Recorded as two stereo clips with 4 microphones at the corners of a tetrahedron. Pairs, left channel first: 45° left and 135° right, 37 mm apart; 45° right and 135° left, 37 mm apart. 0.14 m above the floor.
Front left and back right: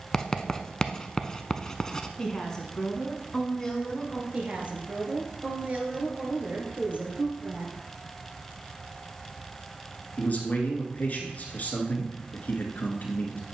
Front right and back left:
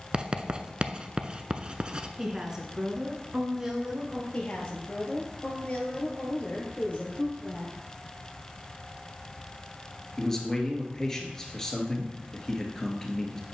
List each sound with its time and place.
0.1 s writing: 100° left, 0.5 m
2.2 s a woman speaking: 85° left, 1.3 m
4.3 s a woman speaking: 95° right, 2 m
10.2 s a man speaking: 25° left, 1.7 m